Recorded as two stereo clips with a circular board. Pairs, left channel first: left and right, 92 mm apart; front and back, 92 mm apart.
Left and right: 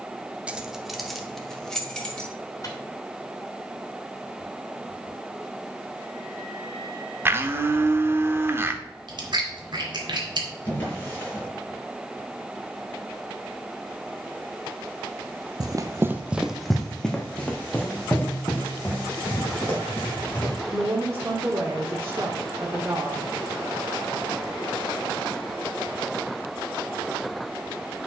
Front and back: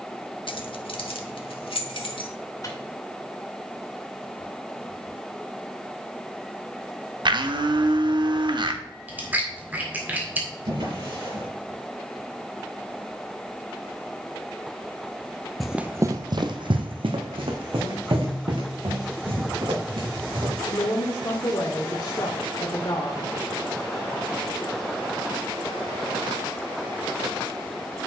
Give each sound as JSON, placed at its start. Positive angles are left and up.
{"t": 0.5, "sound": "keys jangling", "azimuth_deg": -15, "distance_m": 0.8}
{"t": 2.6, "sound": "a microwave", "azimuth_deg": 45, "distance_m": 2.0}
{"t": 7.2, "sound": "a blender", "azimuth_deg": -155, "distance_m": 0.9}
{"t": 9.1, "sound": "chewing", "azimuth_deg": -110, "distance_m": 2.0}
{"t": 10.7, "sound": "a drawer", "azimuth_deg": 160, "distance_m": 5.0}
{"t": 15.6, "sound": "running footsteps", "azimuth_deg": -90, "distance_m": 0.8}
{"t": 20.7, "sound": "a woman speaking", "azimuth_deg": -35, "distance_m": 1.1}